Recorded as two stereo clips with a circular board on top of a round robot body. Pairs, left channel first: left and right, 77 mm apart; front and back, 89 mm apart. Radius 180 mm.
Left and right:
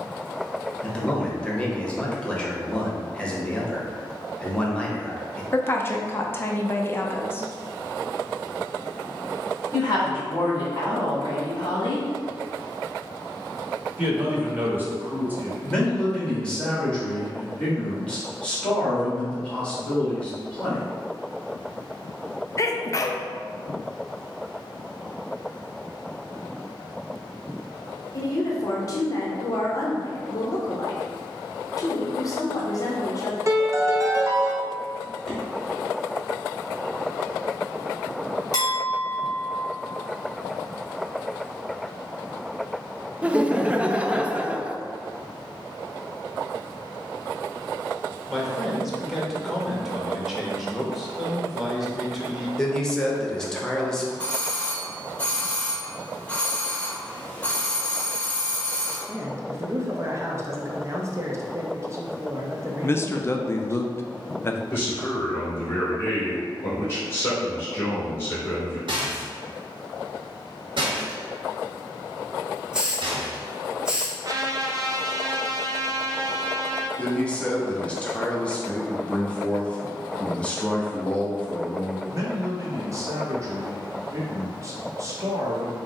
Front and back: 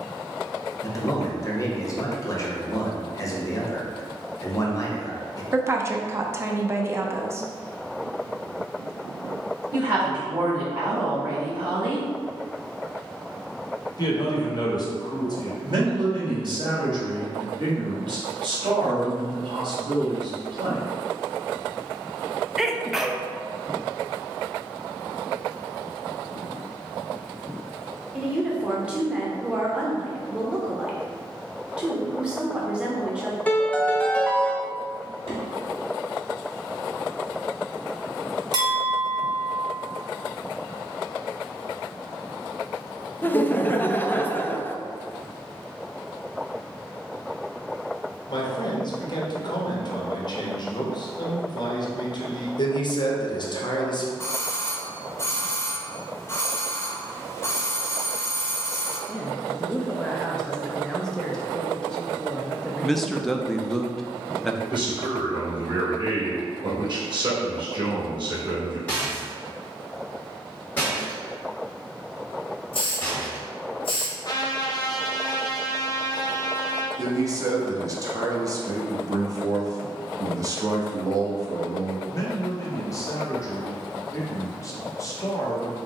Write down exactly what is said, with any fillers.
At the moment, there may be as much pleasure in one as in the other, and one might not. Kirkpatrick caught Tiny by the elbows. You haven't worn it out already, Polly. He had not even noticed the cruelty. Men living in savagery and ignorance starve in the possibilities of play. In uniform, two men who are unlike will look alike. Two who somewhat resemble each other. My friends began to comment on my changed looks and advised me to leave. Then he said that his tireless Mister Dudley looked at this occurred on the very day on which Septimus Jones had been. Then he said that his tireless fate would bring forth when the strife lull for a moment. Men living in savagery, ignorance, starved.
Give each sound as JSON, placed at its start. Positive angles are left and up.
{"t": 0.8, "sound": "a man speaking", "azimuth_deg": 20, "distance_m": 1.1}
{"t": 5.5, "sound": "a woman speaking", "azimuth_deg": 135, "distance_m": 0.7}
{"t": 9.7, "sound": "a woman speaking", "azimuth_deg": 140, "distance_m": 1.9}
{"t": 14.0, "sound": "a man speaking", "azimuth_deg": -30, "distance_m": 1.4}
{"t": 15.6, "sound": "a man speaking", "azimuth_deg": 165, "distance_m": 1.8}
{"t": 22.6, "sound": "a sneeze", "azimuth_deg": 95, "distance_m": 0.6}
{"t": 28.1, "sound": "a woman speaking", "azimuth_deg": 105, "distance_m": 0.9}
{"t": 33.5, "sound": "a piano", "azimuth_deg": -65, "distance_m": 0.8}
{"t": 35.0, "sound": "a drawer", "azimuth_deg": 175, "distance_m": 1.9}
{"t": 38.5, "sound": "a clink", "azimuth_deg": 140, "distance_m": 1.4}
{"t": 43.2, "sound": "laughter", "azimuth_deg": -35, "distance_m": 0.6}
{"t": 48.3, "sound": "a man speaking", "azimuth_deg": -5, "distance_m": 1.1}
{"t": 52.6, "sound": "a man speaking", "azimuth_deg": 10, "distance_m": 0.9}
{"t": 54.2, "sound": "a doorbell", "azimuth_deg": 30, "distance_m": 1.1}
{"t": 59.1, "sound": "a man speaking", "azimuth_deg": -75, "distance_m": 0.9}
{"t": 62.8, "sound": "a man speaking", "azimuth_deg": 85, "distance_m": 0.6}
{"t": 64.7, "sound": "a man speaking", "azimuth_deg": 150, "distance_m": 1.9}
{"t": 68.9, "sound": "a rattle", "azimuth_deg": -75, "distance_m": 1.0}
{"t": 72.7, "sound": "a hiss", "azimuth_deg": -10, "distance_m": 0.7}
{"t": 74.2, "sound": "a trumpet", "azimuth_deg": -45, "distance_m": 0.6}
{"t": 77.0, "sound": "a man speaking", "azimuth_deg": 160, "distance_m": 1.0}
{"t": 82.1, "sound": "a man speaking", "azimuth_deg": -50, "distance_m": 1.2}